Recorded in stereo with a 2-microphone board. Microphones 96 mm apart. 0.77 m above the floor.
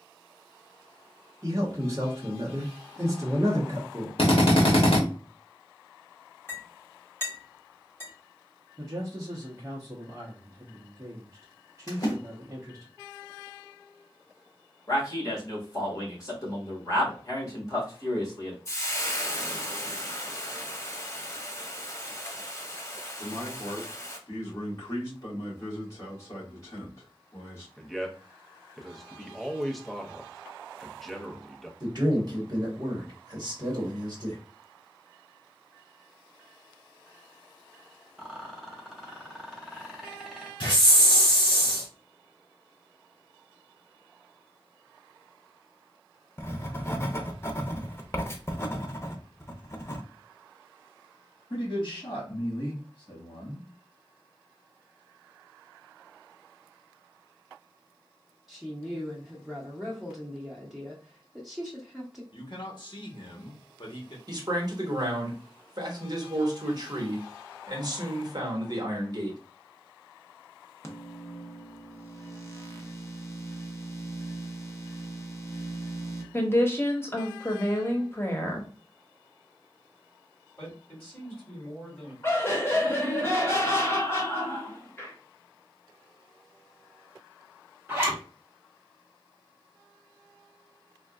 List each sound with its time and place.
1.4 s a man speaking: 30° right (ahead or behind), 1.0 m
4.2 s a drill: 70° left (ahead or behind), 0.9 m
6.5 s a clink: 25° left (ahead or behind), 1.3 m
8.8 s a man speaking: 30° right (ahead or behind), 0.9 m
11.9 s a splash: 40° left (ahead or behind), 1.4 m
14.9 s a man speaking: 35° left (ahead or behind), 1.5 m
18.6 s frying: 30° left (ahead or behind), 0.9 m
23.2 s a man speaking: 35° left (ahead or behind), 1.8 m
27.8 s a man speaking: centre (ahead or behind), 0.6 m
31.8 s a man speaking: 45° right (ahead or behind), 1.1 m
38.2 s a rattle: centre (ahead or behind), 1.4 m
40.6 s a hiss: 60° left (ahead or behind), 1.4 m
46.4 s writing: 30° left (ahead or behind), 0.5 m
51.5 s a man speaking: 55° left (ahead or behind), 1.4 m
58.5 s a woman speaking: 5° right (ahead or behind), 0.7 m
62.3 s a man speaking: 50° left (ahead or behind), 1.2 m
64.3 s a man speaking: 45° right (ahead or behind), 1.1 m
70.8 s a microwave: 30° left (ahead or behind), 0.7 m
76.3 s a woman speaking: 25° left (ahead or behind), 0.8 m
80.6 s a man speaking: 20° left (ahead or behind), 2.5 m
82.2 s laughter: 25° left (ahead or behind), 1.1 m
87.9 s a zipper: 20° right (ahead or behind), 1.1 m